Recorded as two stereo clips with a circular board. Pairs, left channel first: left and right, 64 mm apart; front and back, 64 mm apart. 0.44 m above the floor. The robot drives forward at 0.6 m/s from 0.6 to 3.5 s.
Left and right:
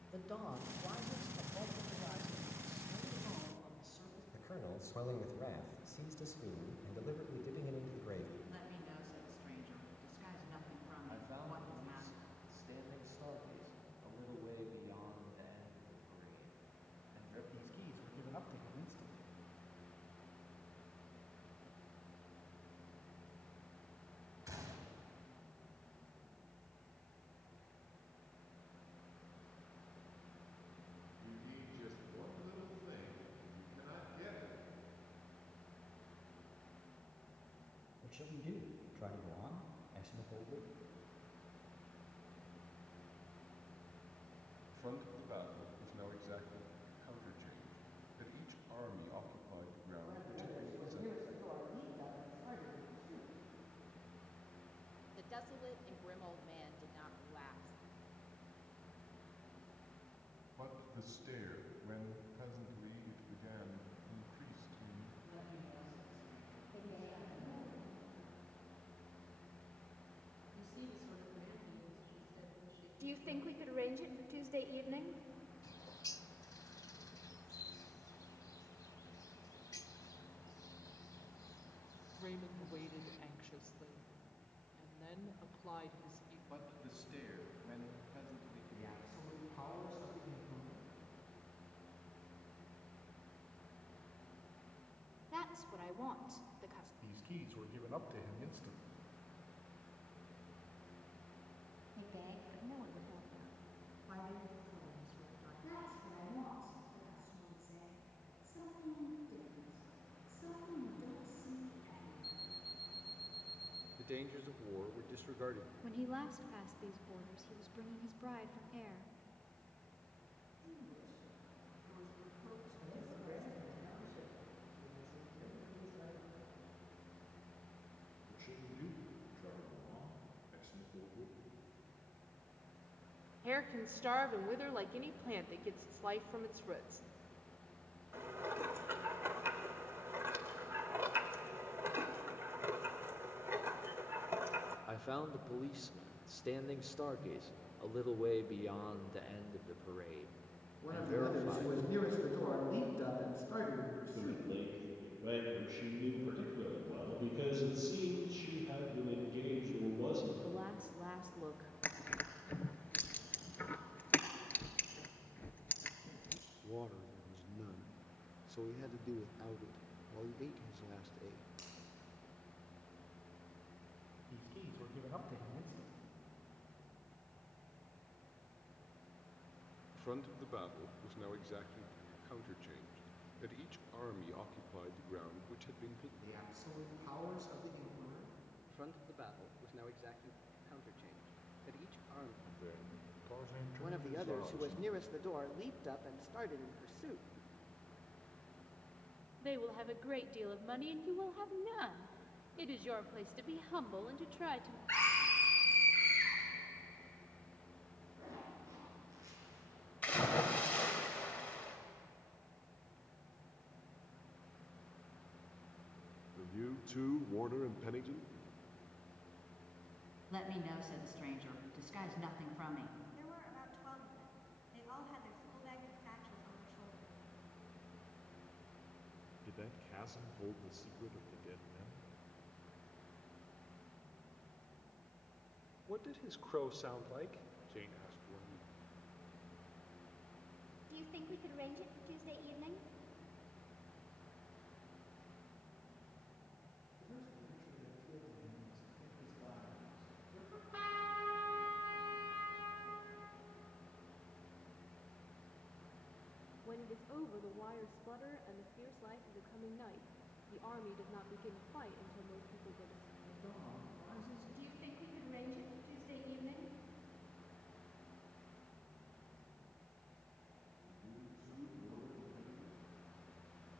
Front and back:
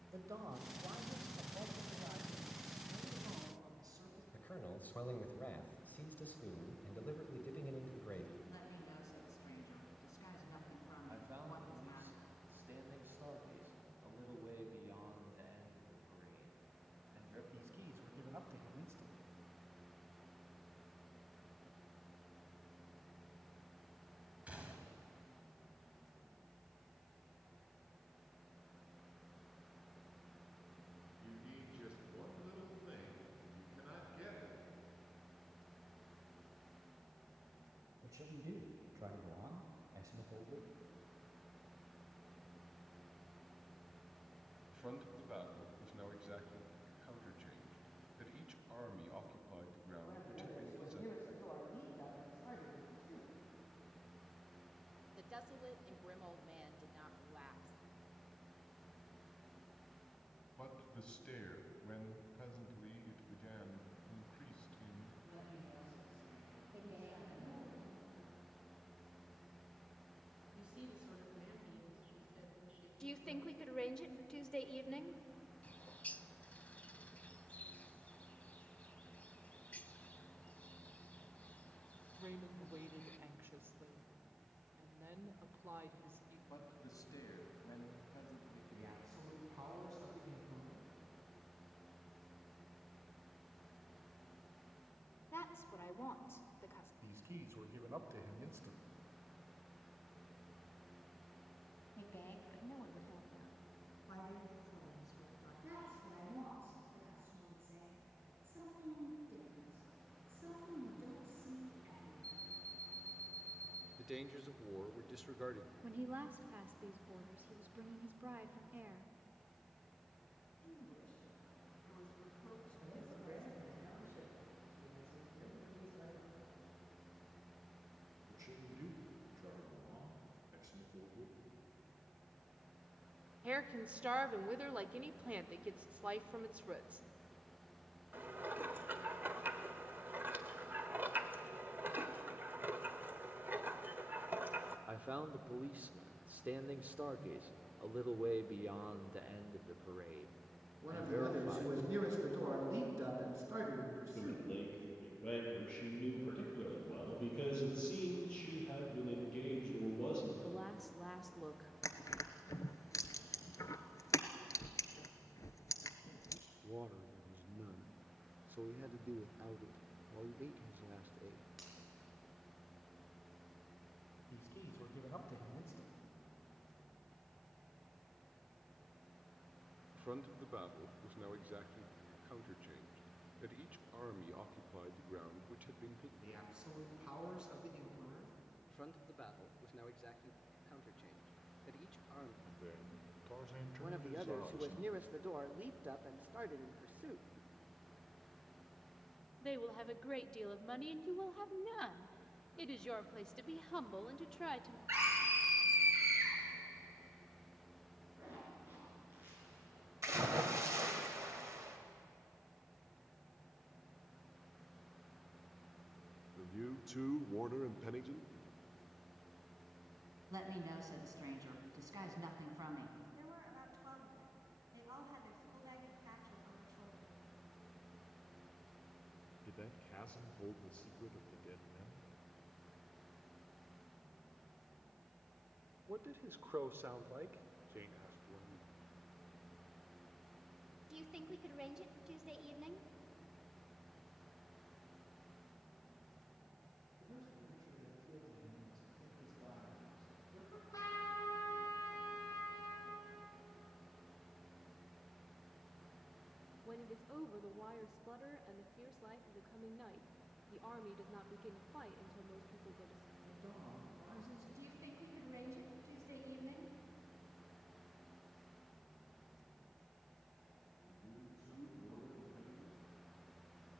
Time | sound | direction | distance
0.1 | a man speaking | 175° left | 2.5 m
4.3 | a man speaking | 60° left | 2 m
8.5 | a woman speaking | 40° right | 5 m
11.1 | a man speaking | 125° right | 2.5 m
17.5 | a man speaking | 140° left | 2.5 m
24.5 | a gunshot | 115° right | 2.5 m
31.2 | a man speaking | 105° right | 5.5 m
38.0 | a man speaking | 165° right | 1.9 m
44.7 | a man speaking | 105° right | 2 m
50.0 | a man speaking | 65° right | 3.5 m
55.2 | a woman speaking | 130° left | 1.1 m
60.6 | a man speaking | 75° right | 2.5 m
65.2 | a woman speaking | 140° right | 8.5 m
66.7 | a woman speaking | 140° left | 8 m
70.5 | a woman speaking | 105° right | 5.5 m
73.0 | a woman speaking | 75° right | 1.4 m
75.6 | a bird | 65° left | 0.5 m
82.2 | a woman speaking | 150° left | 1.3 m
86.5 | a man speaking | 10° right | 2.5 m
88.7 | a man speaking | 160° left | 3 m
95.3 | a woman speaking | 15° right | 1.6 m
97.0 | a man speaking | 145° right | 2.0 m
102.0 | a woman speaking | 55° right | 2.5 m
104.1 | a woman speaking | 25° right | 6 m
105.6 | a woman speaking | 125° left | 8 m
112.2 | an alarm clock | 175° right | 1.8 m
114.0 | a man speaking | 95° right | 1.0 m
115.8 | a woman speaking | 160° right | 0.9 m
120.6 | a woman speaking | 70° right | 4 m
122.8 | a man speaking | 130° right | 7 m
128.3 | a man speaking | 150° left | 5.5 m
133.4 | a woman speaking | 125° right | 0.9 m
138.1 | dishes clattering | 130° right | 1.0 m
144.9 | a man speaking | 170° left | 0.9 m
150.8 | a man speaking | 145° left | 6 m
154.2 | a man speaking | 75° right | 8.5 m
160.4 | a woman speaking | 85° right | 1.0 m
161.8 | crushing | 25° left | 1.0 m
166.6 | a man speaking | straight behind | 0.8 m
171.6 | a finger snap | 90° right | 5.5 m
174.3 | a man speaking | 40° right | 2 m
179.9 | a man speaking | straight behind | 0.9 m
186.2 | a man speaking | 105° right | 4 m
188.7 | a man speaking | 65° right | 0.8 m
192.4 | a man speaking | 90° left | 1.7 m
193.8 | a man speaking | 160° right | 0.9 m
199.4 | a woman speaking | 65° right | 0.7 m
204.9 | a scream | 145° left | 9 m
208.2 | a zipper | 125° right | 6 m
210.0 | a splash | 150° left | 2.5 m
216.4 | a man speaking | 95° left | 0.7 m
220.3 | a woman speaking | 165° right | 3 m
223.2 | a woman speaking | straight behind | 4 m
229.4 | a man speaking | straight ahead | 1.1 m
235.9 | a man speaking | 175° right | 0.9 m
240.9 | a woman speaking | 105° right | 1.3 m
247.0 | a man speaking | 175° left | 9.5 m
250.5 | a trumpet | 35° right | 8.5 m
256.6 | a woman speaking | 100° left | 0.9 m
263.2 | a man speaking | 145° left | 6 m
264.6 | a woman speaking | 145° right | 4 m
270.9 | a man speaking | 85° right | 5 m